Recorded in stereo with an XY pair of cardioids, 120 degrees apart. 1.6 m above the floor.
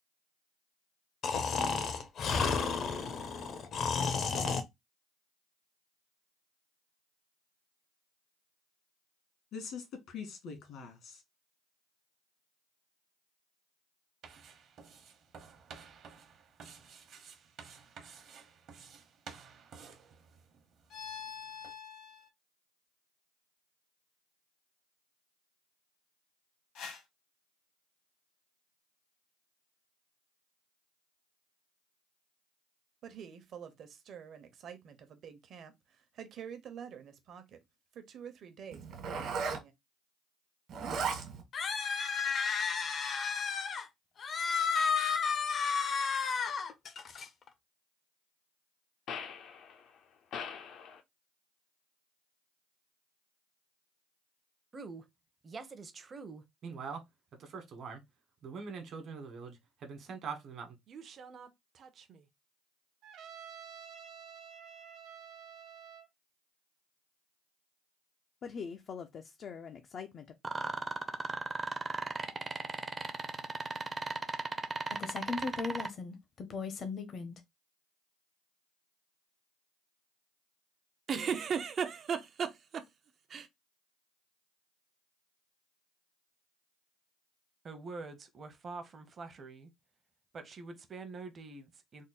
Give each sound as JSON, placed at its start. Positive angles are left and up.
{"t": 1.2, "sound": "snoring", "azimuth_deg": 50, "distance_m": 0.8}
{"t": 9.5, "sound": "a woman speaking", "azimuth_deg": 70, "distance_m": 1.6}
{"t": 14.2, "sound": "writing", "azimuth_deg": -55, "distance_m": 1.0}
{"t": 20.9, "sound": "a violin", "azimuth_deg": 60, "distance_m": 1.1}
{"t": 26.8, "sound": "a whoosh", "azimuth_deg": 70, "distance_m": 1.4}
{"t": 33.0, "sound": "a woman speaking", "azimuth_deg": -55, "distance_m": 0.9}
{"t": 38.7, "sound": "a zipper", "azimuth_deg": -60, "distance_m": 1.4}
{"t": 41.5, "sound": "a scream", "azimuth_deg": 45, "distance_m": 1.0}
{"t": 46.7, "sound": "crumpling", "azimuth_deg": 45, "distance_m": 0.7}
{"t": 49.1, "sound": "a gunshot", "azimuth_deg": 60, "distance_m": 0.7}
{"t": 54.7, "sound": "a woman speaking", "azimuth_deg": -30, "distance_m": 0.8}
{"t": 56.6, "sound": "a man speaking", "azimuth_deg": -55, "distance_m": 1.2}
{"t": 60.9, "sound": "a woman speaking", "azimuth_deg": -50, "distance_m": 0.7}
{"t": 63.0, "sound": "a trumpet", "azimuth_deg": -70, "distance_m": 0.7}
{"t": 68.4, "sound": "a woman speaking", "azimuth_deg": 45, "distance_m": 0.5}
{"t": 70.4, "sound": "a rattle", "azimuth_deg": -25, "distance_m": 0.6}
{"t": 74.9, "sound": "a woman speaking", "azimuth_deg": 45, "distance_m": 0.8}
{"t": 81.1, "sound": "a giggle", "azimuth_deg": -45, "distance_m": 0.6}
{"t": 87.7, "sound": "a woman speaking", "azimuth_deg": -35, "distance_m": 0.8}